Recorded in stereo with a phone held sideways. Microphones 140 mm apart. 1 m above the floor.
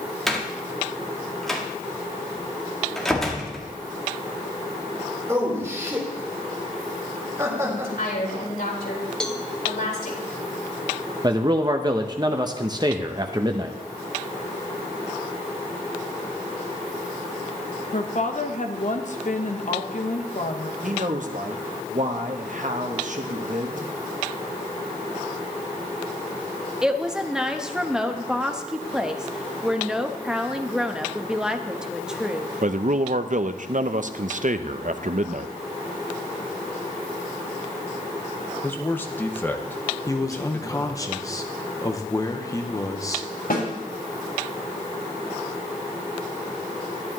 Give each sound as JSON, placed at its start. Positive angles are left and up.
{"t": 0.3, "sound": "a door slam", "side_deg": 5, "distance_m": 1.7}
{"t": 5.3, "sound": "a man speaking", "side_deg": -20, "distance_m": 3.0}
{"t": 7.7, "sound": "a woman speaking", "side_deg": 80, "distance_m": 3.5}
{"t": 9.2, "sound": "a cowbell", "side_deg": 5, "distance_m": 0.9}
{"t": 11.2, "sound": "a man speaking", "side_deg": -30, "distance_m": 0.7}
{"t": 17.9, "sound": "a woman speaking", "side_deg": 55, "distance_m": 1.0}
{"t": 20.8, "sound": "a man speaking", "side_deg": -60, "distance_m": 1.1}
{"t": 26.8, "sound": "a woman speaking", "side_deg": -5, "distance_m": 0.8}
{"t": 32.6, "sound": "a man speaking", "side_deg": -60, "distance_m": 0.6}
{"t": 38.6, "sound": "a man speaking", "side_deg": 15, "distance_m": 1.1}
{"t": 40.1, "sound": "a man speaking", "side_deg": 25, "distance_m": 0.9}
{"t": 43.5, "sound": "a snare drum", "side_deg": 75, "distance_m": 3.5}